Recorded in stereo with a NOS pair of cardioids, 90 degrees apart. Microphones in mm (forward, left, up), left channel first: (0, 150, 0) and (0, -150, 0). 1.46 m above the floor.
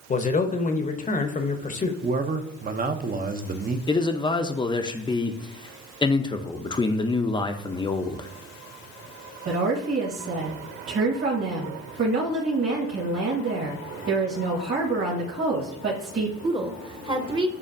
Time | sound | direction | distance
0.1 | a man speaking | 25° left | 0.8 m
2.0 | a man speaking | 30° right | 0.6 m
3.9 | a man speaking | 15° left | 0.6 m
9.4 | a woman speaking | 50° right | 1.7 m
16.4 | a woman speaking | 15° right | 0.9 m